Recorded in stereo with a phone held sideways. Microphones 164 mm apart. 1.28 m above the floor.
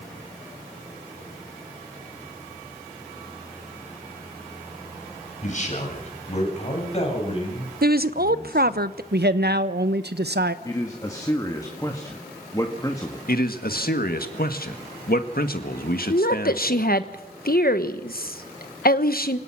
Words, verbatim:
He shouted, "Where art thou, ring?" There is an old proverb that we had now only to decide. It is a serious question. What principle? It is a serious question. What principles we should Not stand Not that she had theories. At least she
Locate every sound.
5.4 s a man speaking: 50° left (ahead or behind), 7 m; by 8.8 s 30° left (ahead or behind), 7.5 m
7.8 s a woman speaking: 70° right (ahead or behind), 0.8 m
9.1 s a man speaking: 80° right, 0.7 m
10.7 s a man speaking: 20° left (ahead or behind), 1.7 m
13.3 s a man speaking: 65° left (ahead or behind), 1.7 m
16.1 s a woman speaking: 65° left (ahead or behind), 1.1 m